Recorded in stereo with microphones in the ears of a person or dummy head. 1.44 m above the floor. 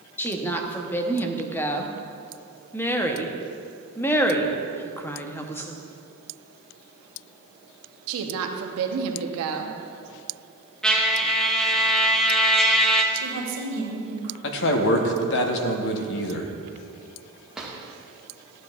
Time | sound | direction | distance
0.2 | a woman speaking | 10° left (ahead or behind) | 0.7 m
2.7 | a woman speaking | 15° left (ahead or behind) | 0.7 m
8.1 | a woman speaking | 75° right (ahead or behind) | 0.9 m
10.8 | a trumpet | 5° left (ahead or behind) | 0.6 m
13.1 | a woman speaking | 80° right | 1.8 m
14.4 | a man speaking | 65° left (ahead or behind) | 0.9 m
17.6 | a drawer | 5° right (ahead or behind) | 1.1 m